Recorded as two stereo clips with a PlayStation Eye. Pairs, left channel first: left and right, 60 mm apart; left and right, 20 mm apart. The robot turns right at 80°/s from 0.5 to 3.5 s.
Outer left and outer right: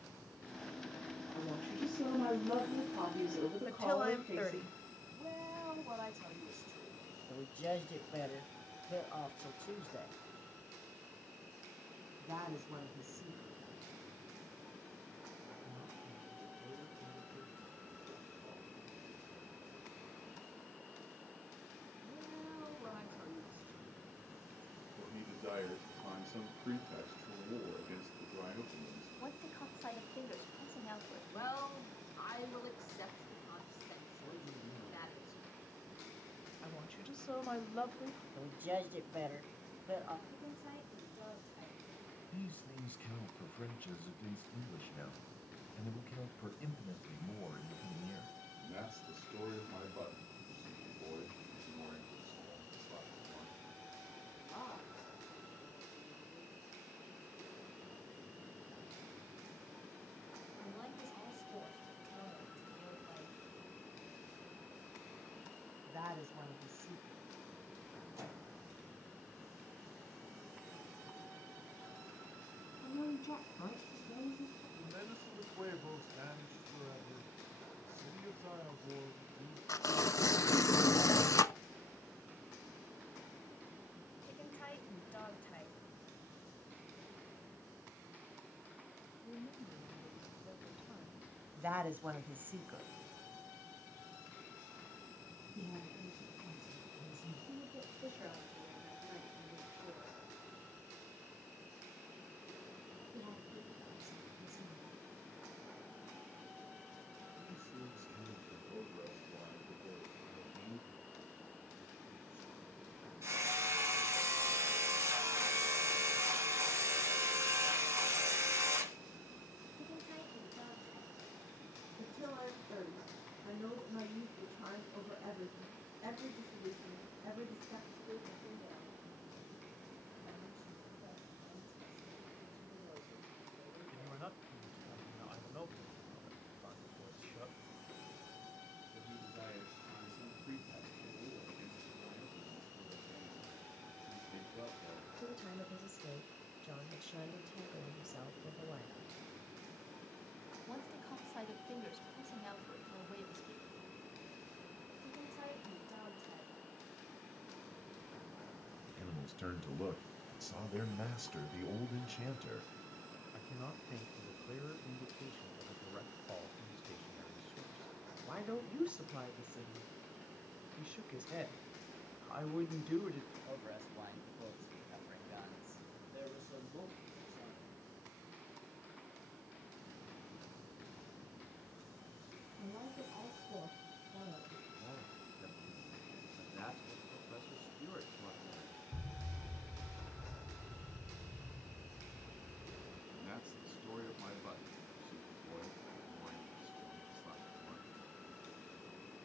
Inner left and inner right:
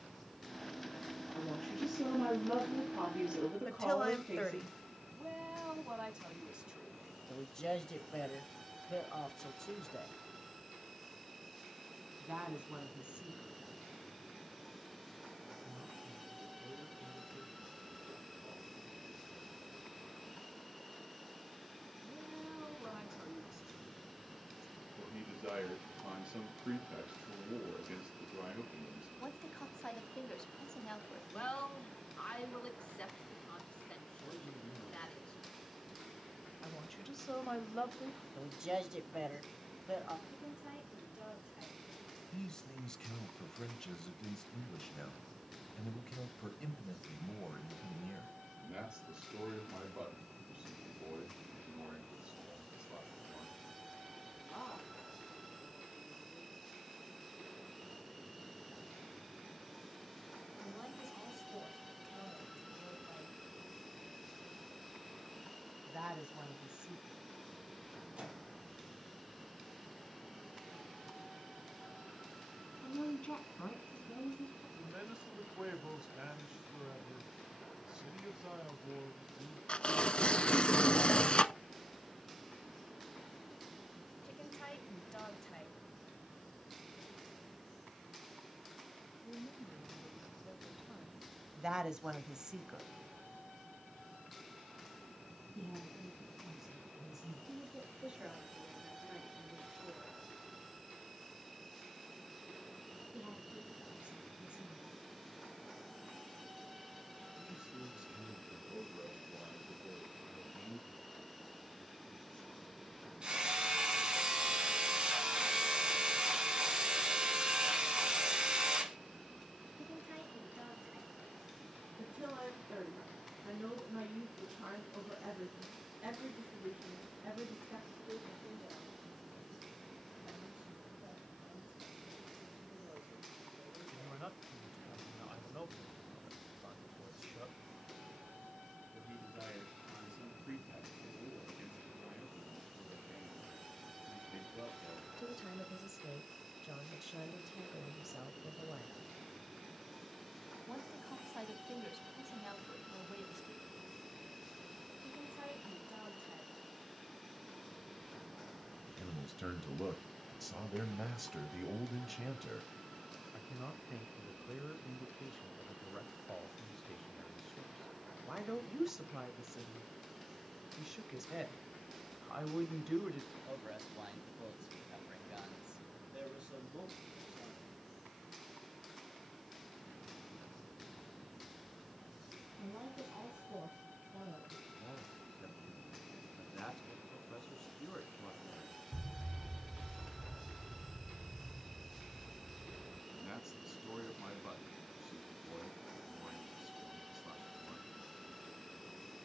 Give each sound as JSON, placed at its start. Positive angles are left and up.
{"t": 1.3, "sound": "a woman speaking", "azimuth_deg": 135, "distance_m": 6.5}
{"t": 3.6, "sound": "a woman speaking", "side_deg": 20, "distance_m": 1.0}
{"t": 5.1, "sound": "a woman speaking", "side_deg": -50, "distance_m": 1.8}
{"t": 7.3, "sound": "a man speaking", "side_deg": 20, "distance_m": 0.9}
{"t": 12.2, "sound": "a woman speaking", "side_deg": -60, "distance_m": 2.5}
{"t": 15.5, "sound": "a man speaking", "side_deg": -45, "distance_m": 7.5}
{"t": 22.0, "sound": "a woman speaking", "side_deg": -30, "distance_m": 3.0}
{"t": 25.0, "sound": "a man speaking", "side_deg": -55, "distance_m": 4.5}
{"t": 29.2, "sound": "a woman speaking", "side_deg": 35, "distance_m": 1.4}
{"t": 31.3, "sound": "a woman speaking", "side_deg": 55, "distance_m": 2.5}
{"t": 34.2, "sound": "a man speaking", "side_deg": 60, "distance_m": 2.0}
{"t": 36.6, "sound": "a woman speaking", "side_deg": 15, "distance_m": 0.9}
{"t": 38.4, "sound": "a man speaking", "side_deg": -30, "distance_m": 1.1}
{"t": 40.3, "sound": "a woman speaking", "side_deg": -45, "distance_m": 7.5}
{"t": 42.3, "sound": "a man speaking", "side_deg": 25, "distance_m": 1.5}
{"t": 48.5, "sound": "a man speaking", "side_deg": -45, "distance_m": 6.0}
{"t": 54.4, "sound": "a woman speaking", "side_deg": 30, "distance_m": 3.5}
{"t": 60.6, "sound": "a woman speaking", "side_deg": 0, "distance_m": 2.0}
{"t": 65.9, "sound": "a woman speaking", "side_deg": -50, "distance_m": 1.9}
{"t": 68.2, "sound": "a microwave", "side_deg": -50, "distance_m": 4.5}
{"t": 72.8, "sound": "a woman speaking", "side_deg": 65, "distance_m": 2.5}
{"t": 74.8, "sound": "a man speaking", "side_deg": -45, "distance_m": 1.9}
{"t": 79.7, "sound": "tearing paper", "side_deg": 65, "distance_m": 0.5}
{"t": 84.2, "sound": "a woman speaking", "side_deg": 25, "distance_m": 1.5}
{"t": 89.2, "sound": "a woman speaking", "side_deg": -15, "distance_m": 0.9}
{"t": 91.6, "sound": "a woman speaking", "side_deg": -30, "distance_m": 1.2}
{"t": 95.5, "sound": "a woman speaking", "side_deg": -20, "distance_m": 3.5}
{"t": 97.5, "sound": "a woman speaking", "side_deg": -40, "distance_m": 4.0}
{"t": 103.1, "sound": "a woman speaking", "side_deg": -70, "distance_m": 4.5}
{"t": 107.4, "sound": "a man speaking", "side_deg": -40, "distance_m": 4.5}
{"t": 108.7, "sound": "a man speaking", "side_deg": -55, "distance_m": 3.5}
{"t": 110.2, "sound": "a man speaking", "side_deg": 40, "distance_m": 3.0}
{"t": 113.2, "sound": "hammering", "side_deg": -50, "distance_m": 2.5}
{"t": 119.8, "sound": "a woman speaking", "side_deg": -70, "distance_m": 4.5}
{"t": 122.0, "sound": "a woman speaking", "side_deg": -70, "distance_m": 7.0}
{"t": 127.9, "sound": "a woman speaking", "side_deg": -70, "distance_m": 6.0}
{"t": 133.9, "sound": "a man speaking", "side_deg": -20, "distance_m": 1.1}
{"t": 138.9, "sound": "a man speaking", "side_deg": -75, "distance_m": 5.5}
{"t": 145.2, "sound": "a woman speaking", "side_deg": -10, "distance_m": 1.0}
{"t": 150.7, "sound": "a woman speaking", "side_deg": 5, "distance_m": 1.4}
{"t": 155.0, "sound": "a woman speaking", "side_deg": -65, "distance_m": 8.0}
{"t": 158.9, "sound": "a man speaking", "side_deg": 0, "distance_m": 1.3}
{"t": 163.3, "sound": "a man speaking", "side_deg": 5, "distance_m": 0.9}
{"t": 168.2, "sound": "a woman speaking", "side_deg": -20, "distance_m": 1.4}
{"t": 173.4, "sound": "a man speaking", "side_deg": -45, "distance_m": 1.5}
{"t": 176.1, "sound": "a man speaking", "side_deg": -50, "distance_m": 4.5}
{"t": 182.6, "sound": "a woman speaking", "side_deg": -45, "distance_m": 2.5}
{"t": 184.8, "sound": "a man speaking", "side_deg": 20, "distance_m": 2.5}
{"t": 188.9, "sound": "an explosion", "side_deg": -10, "distance_m": 0.9}
{"t": 193.1, "sound": "a man speaking", "side_deg": -20, "distance_m": 2.0}